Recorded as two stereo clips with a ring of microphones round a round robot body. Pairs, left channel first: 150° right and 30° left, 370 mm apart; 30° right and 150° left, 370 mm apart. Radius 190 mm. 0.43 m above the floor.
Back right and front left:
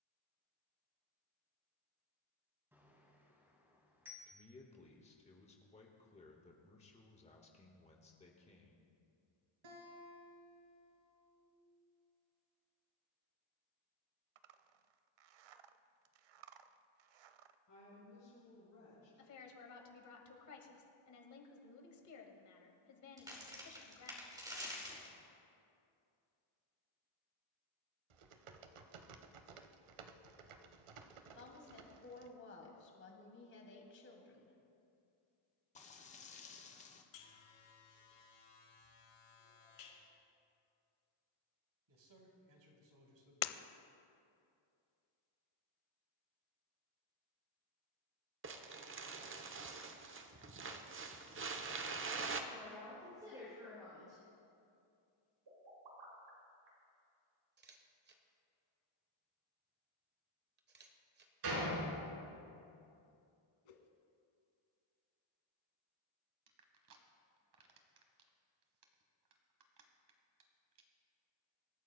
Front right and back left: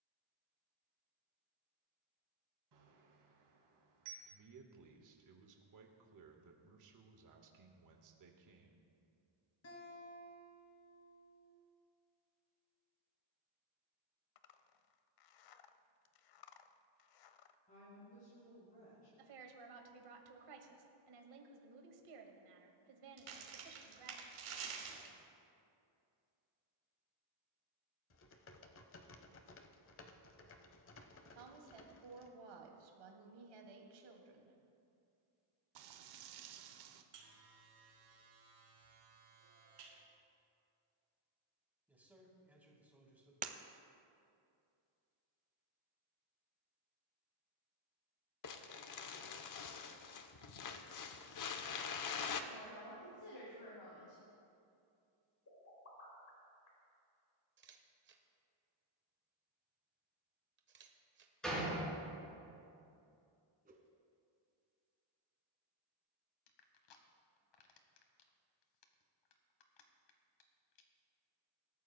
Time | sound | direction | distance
2.7 | a bicycle bell | 115° left | 2.5 m
4.3 | a man speaking | 140° left | 1.4 m
9.6 | a guitar | 25° left | 3 m
14.3 | a zipper | 5° left | 0.6 m
17.7 | a woman speaking | 100° right | 6 m
19.2 | a woman speaking | 170° left | 2.0 m
23.2 | a crack | 110° left | 3 m
28.1 | typing on a keyboard | 30° left | 0.9 m
31.3 | a woman speaking | 150° left | 2.5 m
35.8 | frying | 140° left | 1.0 m
37.1 | a buzzer | 175° left | 5 m
41.9 | a man speaking | 65° left | 3 m
43.4 | breaking glass | 140° right | 0.6 m
48.4 | crumpling | 15° right | 0.9 m
52.5 | a woman speaking | 50° right | 3.5 m
55.5 | a pop | 15° left | 4 m
57.6 | a camera shutter | 90° left | 1.2 m
61.4 | a door slam | 60° left | 5 m
63.6 | a whoosh | 140° right | 1.3 m
66.5 | crushing | 10° right | 1.4 m